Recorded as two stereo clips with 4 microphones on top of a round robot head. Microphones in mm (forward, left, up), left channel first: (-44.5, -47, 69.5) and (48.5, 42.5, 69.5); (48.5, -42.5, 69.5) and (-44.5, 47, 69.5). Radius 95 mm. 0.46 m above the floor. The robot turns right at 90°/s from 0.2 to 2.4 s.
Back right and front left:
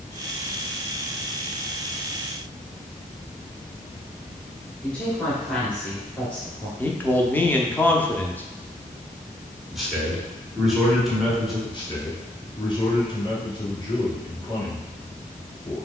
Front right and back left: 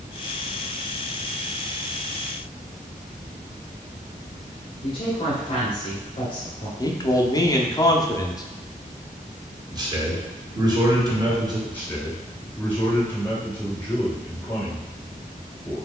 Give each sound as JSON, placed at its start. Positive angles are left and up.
{"t": 4.8, "sound": "a woman speaking", "azimuth_deg": -60, "distance_m": 1.2}
{"t": 6.8, "sound": "a man speaking", "azimuth_deg": -70, "distance_m": 0.8}
{"t": 9.7, "sound": "a man speaking", "azimuth_deg": 130, "distance_m": 1.5}
{"t": 11.7, "sound": "a man speaking", "azimuth_deg": -110, "distance_m": 1.4}